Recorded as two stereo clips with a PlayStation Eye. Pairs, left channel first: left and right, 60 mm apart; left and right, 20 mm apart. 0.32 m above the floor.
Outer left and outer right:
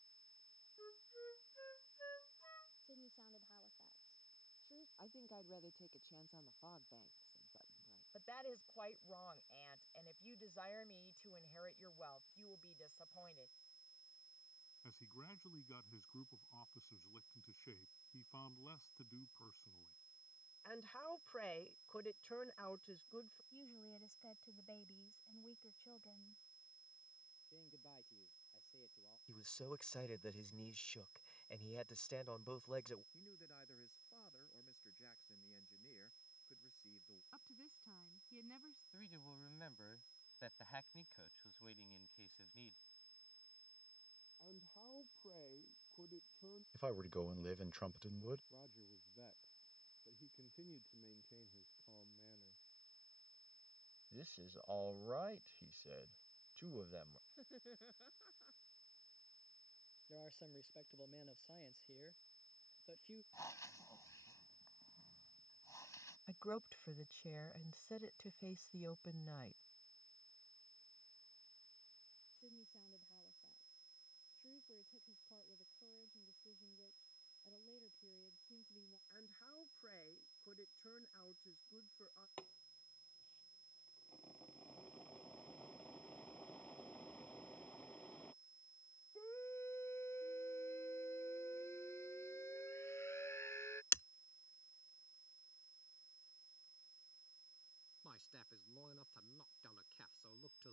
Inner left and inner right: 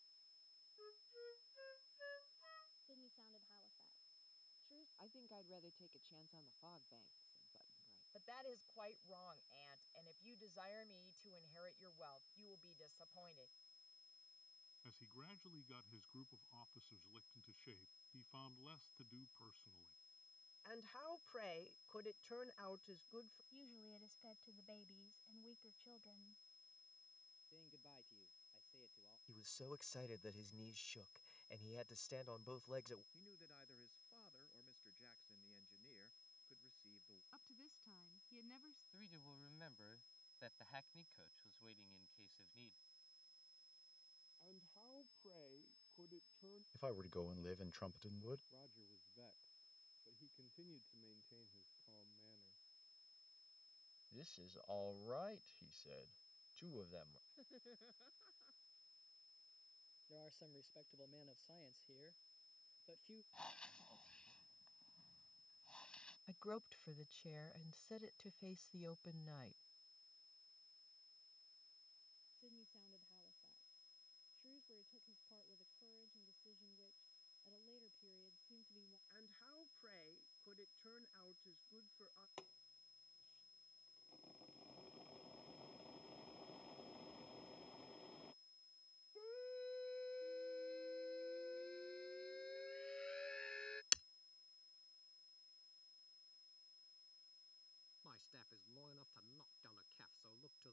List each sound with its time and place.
0.8 s a flute: 50° left (ahead or behind)
2.8 s a woman speaking: 75° left (ahead or behind)
5.0 s a woman speaking: 65° left (ahead or behind)
8.1 s a woman speaking: 35° left (ahead or behind)
14.8 s a man speaking: 60° left (ahead or behind)
20.6 s a man speaking: 25° left (ahead or behind)
23.5 s a woman speaking: 45° left (ahead or behind)
27.5 s a man speaking: 75° left (ahead or behind)
29.3 s a man speaking: 15° left (ahead or behind)
33.1 s a man speaking: 60° left (ahead or behind)
37.3 s a woman speaking: 30° right (ahead or behind)
38.9 s a man speaking: 35° left (ahead or behind)
44.4 s a man speaking: 75° left (ahead or behind)
46.7 s a man speaking: 15° right (ahead or behind)
48.5 s a man speaking: 45° left (ahead or behind)
54.1 s a man speaking: 35° right (ahead or behind)
57.3 s laughter: 10° left (ahead or behind)
60.1 s a man speaking: 15° left (ahead or behind)
63.3 s breathing: 60° left (ahead or behind)
66.3 s a woman speaking: 40° left (ahead or behind)
72.4 s a woman speaking: 50° left (ahead or behind)
79.1 s a man speaking: 65° left (ahead or behind)
82.4 s boiling: 25° left (ahead or behind)
89.2 s a scream: 45° left (ahead or behind)
93.9 s breaking glass: 45° left (ahead or behind)
98.0 s a man speaking: 5° right (ahead or behind)